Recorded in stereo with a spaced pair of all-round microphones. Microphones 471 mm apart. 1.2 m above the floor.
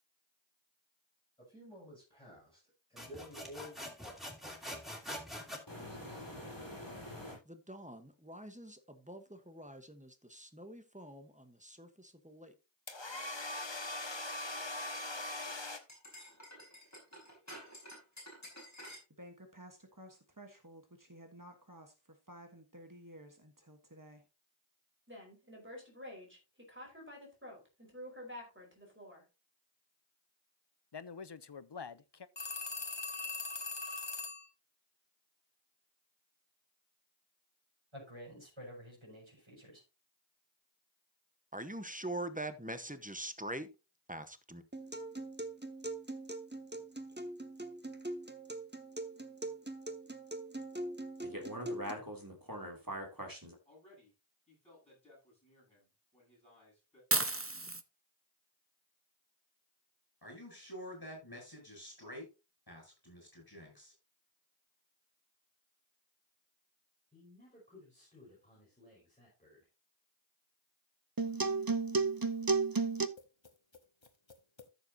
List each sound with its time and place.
1.4 s a man speaking: 10° left (ahead or behind), 7.5 m
3.0 s sawing: centre (ahead or behind), 2.5 m
5.7 s a hiss: 45° left (ahead or behind), 6.5 m
7.5 s a man speaking: 15° right (ahead or behind), 1.2 m
12.9 s a hair dryer: 65° left (ahead or behind), 1.3 m
15.9 s cutlery clinking: 35° left (ahead or behind), 4.5 m
19.1 s a woman speaking: 40° right (ahead or behind), 1.4 m
25.1 s a woman speaking: 25° right (ahead or behind), 4.5 m
30.9 s a man speaking: 60° left (ahead or behind), 0.6 m
32.4 s a phone ringing: 60° left (ahead or behind), 1.6 m
37.9 s a man speaking: 80° right, 5 m
41.5 s a man speaking: 15° right (ahead or behind), 0.8 m
44.7 s a guitar: 20° right (ahead or behind), 0.9 m
51.2 s a man speaking: 45° right (ahead or behind), 3 m
53.6 s a man speaking: 15° left (ahead or behind), 10 m
57.1 s dishes clattering: 30° right (ahead or behind), 0.6 m
60.2 s a man speaking: 50° left (ahead or behind), 7.5 m
67.1 s a man speaking: 15° left (ahead or behind), 5 m
71.2 s a guitar: 50° right (ahead or behind), 0.7 m
73.2 s tapping: 70° left (ahead or behind), 1.3 m